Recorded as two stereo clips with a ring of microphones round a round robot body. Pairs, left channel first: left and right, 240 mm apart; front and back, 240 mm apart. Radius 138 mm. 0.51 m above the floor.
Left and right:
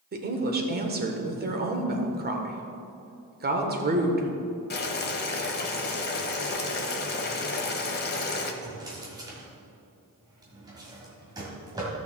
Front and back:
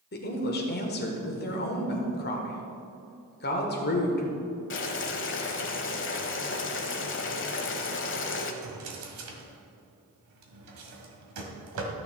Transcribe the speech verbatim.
The English answered with their own cry. God's rude.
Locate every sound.
0.1 s a woman speaking: 45° right, 1.5 m
4.7 s boiling: 40° left, 1.1 m
8.6 s a drawer: 165° right, 1.5 m